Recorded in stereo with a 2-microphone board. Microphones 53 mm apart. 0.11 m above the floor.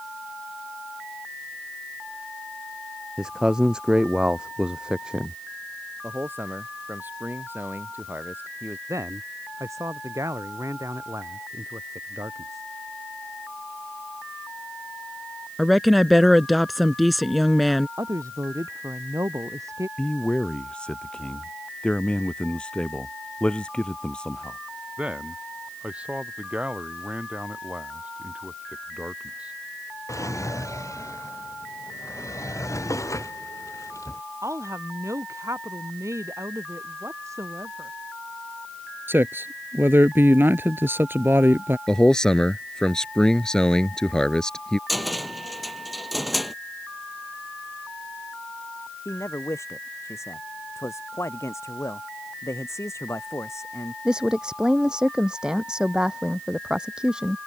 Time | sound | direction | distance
3.2 | a man speaking | 15° right (ahead or behind) | ?
6.0 | a man speaking | 40° right (ahead or behind) | ?
8.9 | a man speaking | 75° right (ahead or behind) | ?
15.6 | a woman speaking | centre (ahead or behind) | ?
18.0 | a woman speaking | 85° right | ?
20.0 | a man speaking | 20° left (ahead or behind) | ?
25.0 | a man speaking | 20° right (ahead or behind) | ?
30.1 | a drawer | 80° left | ?
34.4 | a woman speaking | 70° right (ahead or behind) | ?
39.1 | a man speaking | 45° right (ahead or behind) | ?
41.9 | a man speaking | 15° left (ahead or behind) | ?
44.9 | a cupboard door | centre (ahead or behind) | ?
49.0 | a man speaking | 65° left (ahead or behind) | ?
54.0 | a woman speaking | 15° right (ahead or behind) | ?